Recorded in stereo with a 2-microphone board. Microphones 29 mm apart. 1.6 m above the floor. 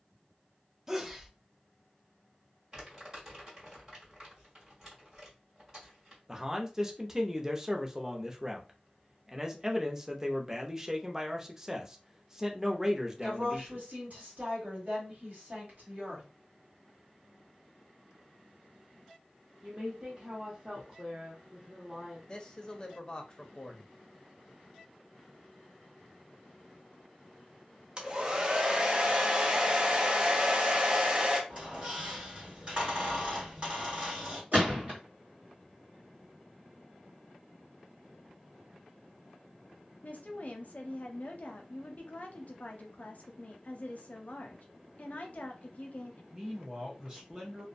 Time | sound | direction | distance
0.9 | a sneeze | 15° right (ahead or behind) | 0.5 m
2.7 | crumpling | 25° right (ahead or behind) | 1.5 m
6.3 | a man speaking | 15° right (ahead or behind) | 0.5 m
13.2 | a woman speaking | 55° right (ahead or behind) | 1.5 m
19.6 | a woman speaking | 30° right (ahead or behind) | 0.8 m
22.3 | a man speaking | 25° left (ahead or behind) | 0.6 m
28.0 | a hair dryer | 30° right (ahead or behind) | 0.6 m
31.5 | a squeak | 40° right (ahead or behind) | 1.5 m
34.5 | a gunshot | 60° right (ahead or behind) | 1.5 m
40.0 | a woman speaking | 55° left (ahead or behind) | 0.6 m
46.3 | a man speaking | 25° right (ahead or behind) | 0.6 m